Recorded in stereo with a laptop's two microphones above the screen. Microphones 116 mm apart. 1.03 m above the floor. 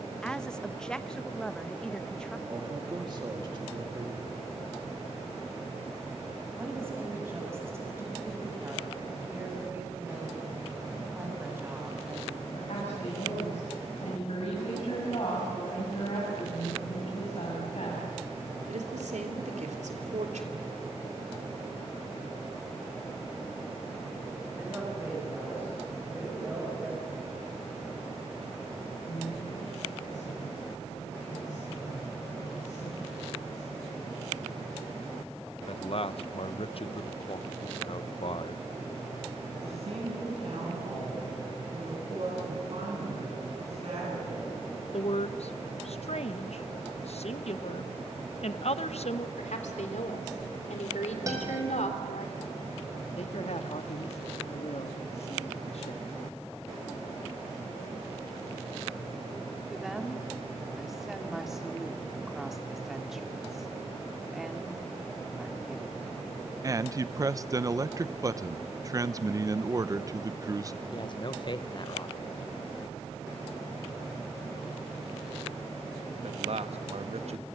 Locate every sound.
0.2 s a woman speaking: 10° left (ahead or behind), 0.6 m
2.5 s a man speaking: 40° right (ahead or behind), 1.6 m
6.6 s a woman speaking: 20° right (ahead or behind), 6 m
12.5 s a woman speaking: 60° left (ahead or behind), 6 m
18.7 s a woman speaking: 85° right, 3 m
24.6 s a woman speaking: 15° right (ahead or behind), 6 m
29.1 s a man speaking: 85° left, 3.5 m
35.7 s a man speaking: 50° left (ahead or behind), 0.6 m
39.6 s a woman speaking: 55° right (ahead or behind), 9.5 m
44.9 s a woman speaking: 60° left (ahead or behind), 1.1 m
49.4 s a woman speaking: 80° left, 3 m
51.3 s a guitar: 30° right (ahead or behind), 5.5 m
53.2 s a man speaking: 65° left (ahead or behind), 1.6 m
59.7 s a woman speaking: 5° right (ahead or behind), 3 m
66.6 s a man speaking: 30° right (ahead or behind), 0.7 m
70.9 s a man speaking: 40° left (ahead or behind), 0.7 m
76.2 s a man speaking: 60° right (ahead or behind), 1.1 m